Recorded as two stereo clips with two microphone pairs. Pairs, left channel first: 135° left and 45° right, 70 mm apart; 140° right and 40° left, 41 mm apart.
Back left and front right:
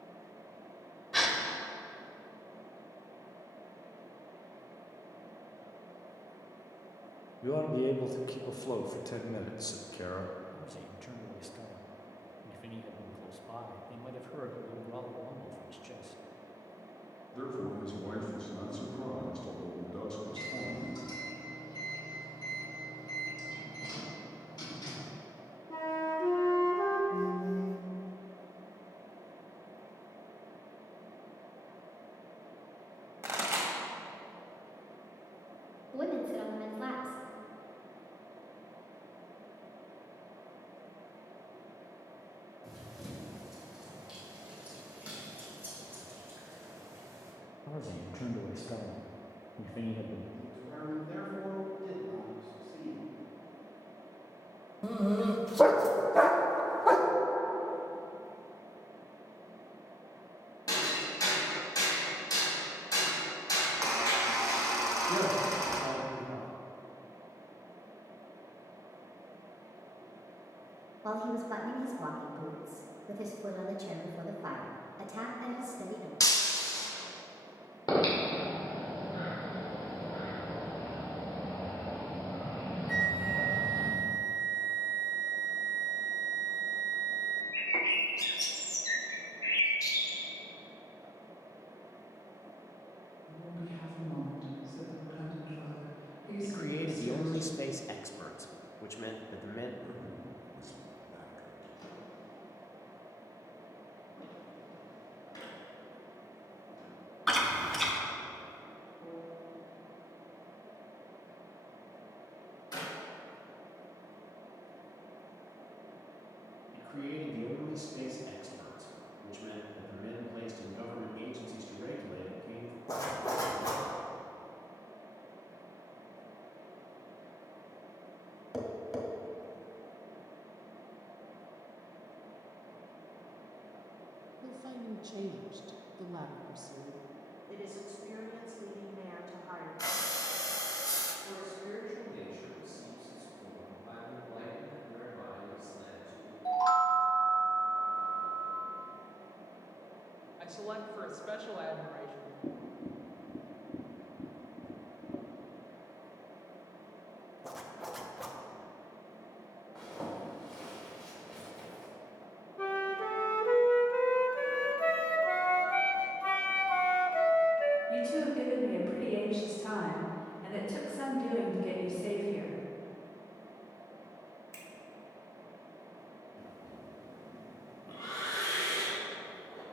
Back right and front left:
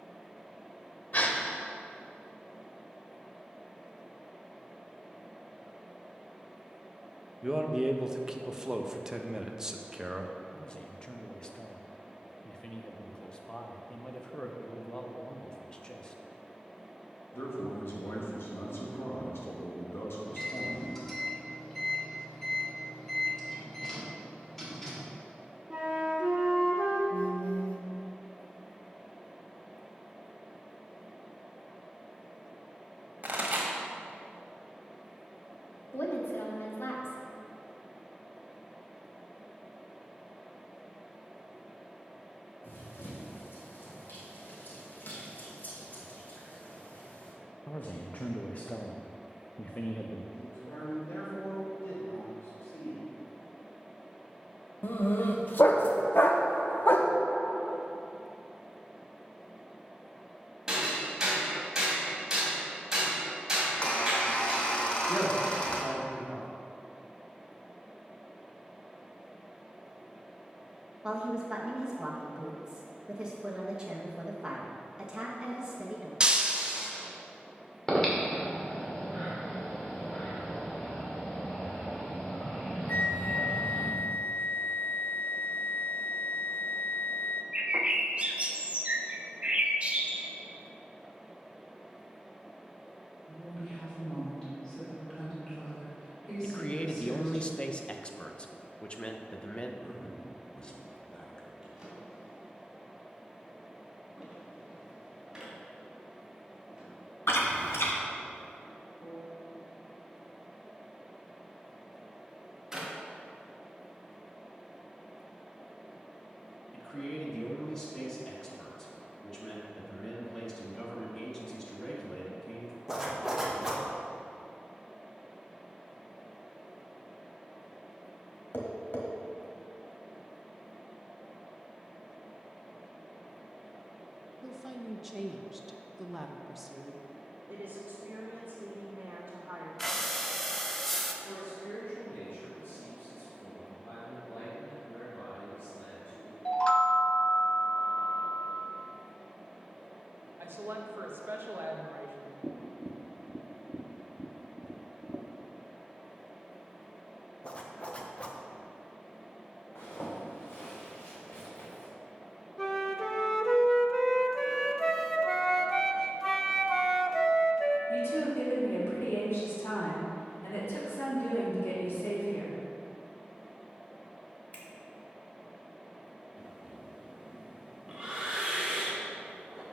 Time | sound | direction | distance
1.1 | a gasp | 140° right | 1.0 m
7.4 | a man speaking | 120° left | 0.7 m
10.5 | a man speaking | 145° right | 0.7 m
17.3 | a man speaking | 145° right | 1.7 m
20.2 | a microwave | 140° left | 1.9 m
25.7 | a flute | 110° left | 1.2 m
27.1 | a phone buzzing | straight behind | 1.2 m
33.2 | a pop | 5° left | 1.5 m
35.9 | a woman speaking | 120° right | 1.5 m
42.6 | running footsteps | 140° right | 2.5 m
47.7 | a man speaking | 175° left | 0.5 m
50.3 | a man speaking | 150° right | 3 m
54.8 | a dog barking | 135° right | 0.7 m
60.7 | hammering | 120° left | 2.5 m
63.7 | a squeak | 80° right | 3 m
65.1 | a man speaking | 35° right | 1.5 m
71.0 | a woman speaking | 25° right | 1.2 m
76.2 | breaking glass | 110° left | 0.9 m
77.9 | breathing | 150° left | 2.5 m
82.9 | a flute | 140° right | 0.5 m
87.5 | a bird | 105° left | 0.8 m
93.3 | a woman speaking | 150° left | 2.5 m
96.4 | a man speaking | 165° left | 0.7 m
99.8 | a man speaking | 75° right | 1.1 m
101.6 | a drawer | 120° left | 3 m
107.3 | chewing | 135° right | 1.2 m
109.0 | a piano | 175° right | 1.4 m
112.7 | a clap | 120° left | 1.5 m
116.7 | a man speaking | 70° right | 1.7 m
122.9 | a zipper | 120° left | 1.3 m
128.5 | tapping | 130° right | 1.4 m
134.4 | a woman speaking | 45° right | 0.5 m
137.5 | a woman speaking | 10° left | 1.6 m
139.8 | breathing | 145° left | 0.8 m
141.2 | a man speaking | 165° right | 2.5 m
146.4 | a chime | 160° left | 0.6 m
150.4 | a woman speaking | 35° left | 1.1 m
152.4 | tapping | 125° left | 0.6 m
157.4 | a zipper | 130° right | 0.8 m
159.8 | a zipper | 145° right | 3 m
162.6 | a flute | 150° left | 0.7 m
167.9 | a woman speaking | 145° right | 2.5 m
174.5 | a finger snap | 175° left | 1.3 m
176.4 | breathing | 115° left | 2.5 m